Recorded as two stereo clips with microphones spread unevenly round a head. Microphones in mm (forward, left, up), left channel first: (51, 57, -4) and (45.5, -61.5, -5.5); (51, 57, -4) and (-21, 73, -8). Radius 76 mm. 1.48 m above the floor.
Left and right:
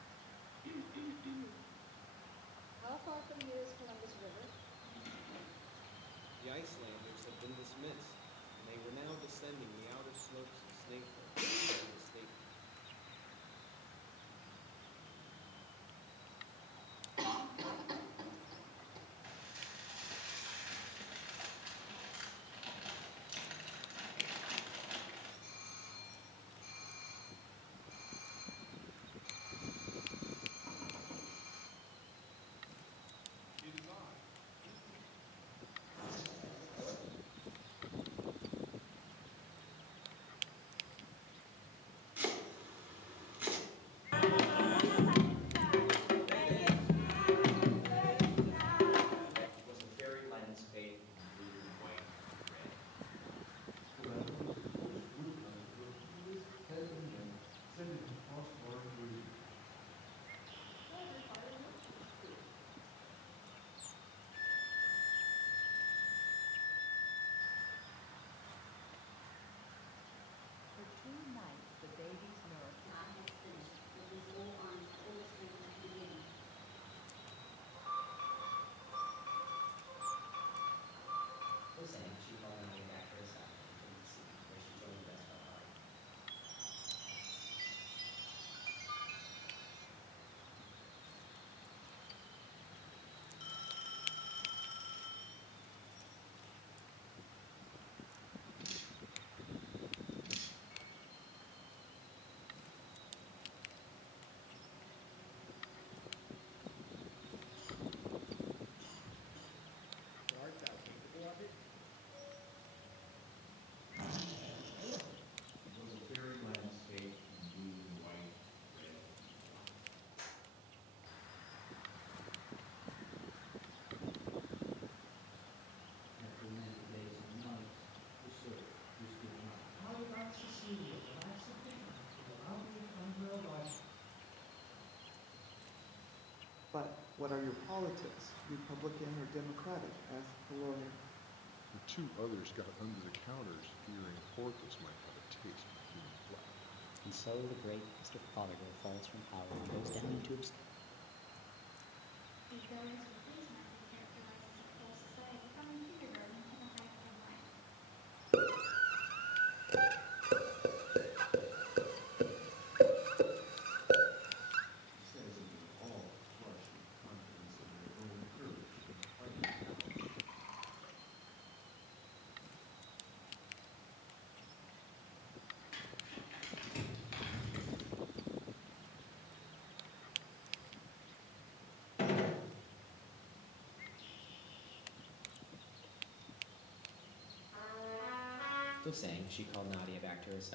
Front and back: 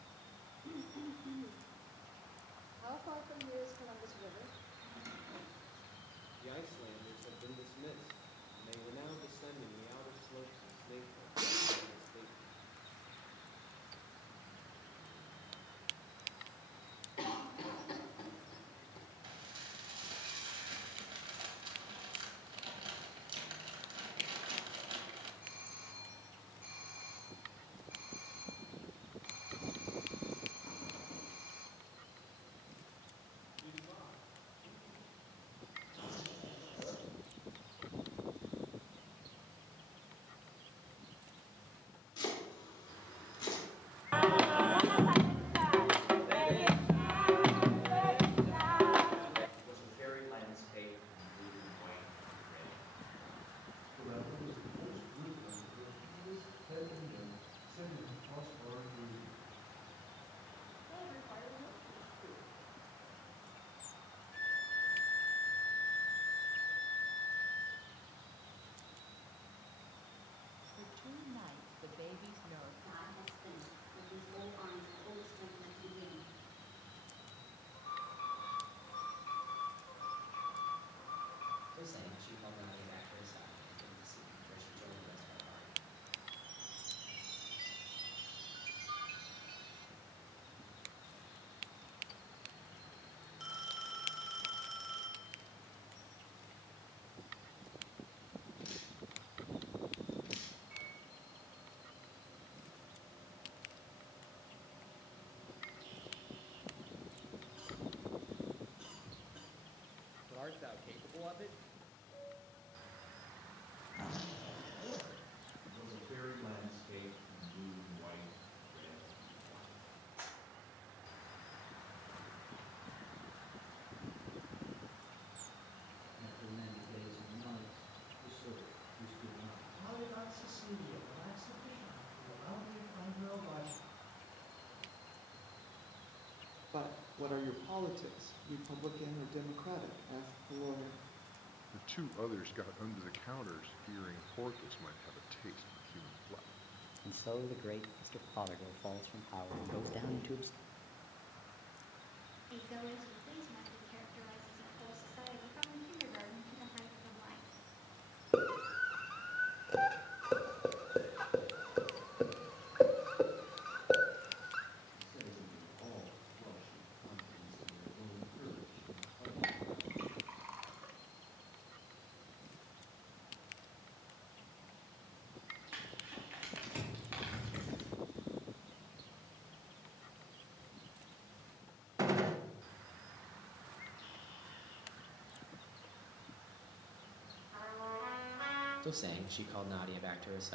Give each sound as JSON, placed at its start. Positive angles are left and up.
{"t": 0.6, "sound": "throat clearing", "azimuth_deg": -120, "distance_m": 0.6}
{"t": 2.8, "sound": "a woman speaking", "azimuth_deg": -145, "distance_m": 0.7}
{"t": 4.8, "sound": "a drawer", "azimuth_deg": 120, "distance_m": 1.1}
{"t": 6.4, "sound": "a man speaking", "azimuth_deg": -60, "distance_m": 1.0}
{"t": 11.4, "sound": "a drill", "azimuth_deg": 140, "distance_m": 1.1}
{"t": 17.2, "sound": "a cough", "azimuth_deg": -40, "distance_m": 1.6}
{"t": 19.2, "sound": "dishes clattering", "azimuth_deg": -175, "distance_m": 1.3}
{"t": 25.4, "sound": "a doorbell", "azimuth_deg": 100, "distance_m": 3.5}
{"t": 30.7, "sound": "knocking", "azimuth_deg": 5, "distance_m": 3.0}
{"t": 33.6, "sound": "a man speaking", "azimuth_deg": -10, "distance_m": 3.0}
{"t": 35.9, "sound": "a zipper", "azimuth_deg": 10, "distance_m": 6.0}
{"t": 42.2, "sound": "chopping", "azimuth_deg": -20, "distance_m": 2.0}
{"t": 44.1, "sound": "singing", "azimuth_deg": 95, "distance_m": 0.6}
{"t": 49.6, "sound": "a man speaking", "azimuth_deg": 35, "distance_m": 4.5}
{"t": 54.0, "sound": "a man speaking", "azimuth_deg": 155, "distance_m": 3.0}
{"t": 60.9, "sound": "a woman speaking", "azimuth_deg": 40, "distance_m": 3.5}
{"t": 64.3, "sound": "a violin", "azimuth_deg": 55, "distance_m": 5.5}
{"t": 70.8, "sound": "a woman speaking", "azimuth_deg": 160, "distance_m": 0.8}
{"t": 72.8, "sound": "a woman speaking", "azimuth_deg": 140, "distance_m": 4.5}
{"t": 77.7, "sound": "an alarm", "azimuth_deg": -35, "distance_m": 4.0}
{"t": 81.7, "sound": "a man speaking", "azimuth_deg": 155, "distance_m": 3.0}
{"t": 86.3, "sound": "a chime", "azimuth_deg": -155, "distance_m": 0.6}
{"t": 88.9, "sound": "a flute", "azimuth_deg": 150, "distance_m": 0.8}
{"t": 93.4, "sound": "a phone ringing", "azimuth_deg": 80, "distance_m": 1.5}
{"t": 98.6, "sound": "dripping", "azimuth_deg": -50, "distance_m": 1.8}
{"t": 100.7, "sound": "a microwave", "azimuth_deg": 100, "distance_m": 3.5}
{"t": 107.6, "sound": "a cough", "azimuth_deg": 90, "distance_m": 3.0}
{"t": 110.3, "sound": "a man speaking", "azimuth_deg": 90, "distance_m": 0.8}
{"t": 112.1, "sound": "a piano", "azimuth_deg": 0, "distance_m": 6.5}
{"t": 113.9, "sound": "a zipper", "azimuth_deg": -90, "distance_m": 1.0}
{"t": 115.7, "sound": "a man speaking", "azimuth_deg": 125, "distance_m": 2.0}
{"t": 120.2, "sound": "a clap", "azimuth_deg": 110, "distance_m": 3.5}
{"t": 126.2, "sound": "a man speaking", "azimuth_deg": 150, "distance_m": 5.0}
{"t": 129.8, "sound": "a man speaking", "azimuth_deg": 155, "distance_m": 5.5}
{"t": 136.7, "sound": "a woman speaking", "azimuth_deg": -165, "distance_m": 0.8}
{"t": 141.7, "sound": "a man speaking", "azimuth_deg": 55, "distance_m": 0.5}
{"t": 147.0, "sound": "a man speaking", "azimuth_deg": 55, "distance_m": 0.6}
{"t": 149.5, "sound": "knocking", "azimuth_deg": 140, "distance_m": 5.5}
{"t": 152.5, "sound": "a woman speaking", "azimuth_deg": 85, "distance_m": 2.5}
{"t": 158.3, "sound": "a scream", "azimuth_deg": -100, "distance_m": 0.6}
{"t": 164.9, "sound": "a man speaking", "azimuth_deg": 0, "distance_m": 2.0}
{"t": 169.4, "sound": "a clink", "azimuth_deg": 110, "distance_m": 1.2}
{"t": 175.7, "sound": "crumpling", "azimuth_deg": 105, "distance_m": 3.0}
{"t": 182.0, "sound": "a gunshot", "azimuth_deg": 130, "distance_m": 1.0}
{"t": 187.5, "sound": "a trumpet", "azimuth_deg": 150, "distance_m": 5.5}
{"t": 188.8, "sound": "a man speaking", "azimuth_deg": 145, "distance_m": 0.9}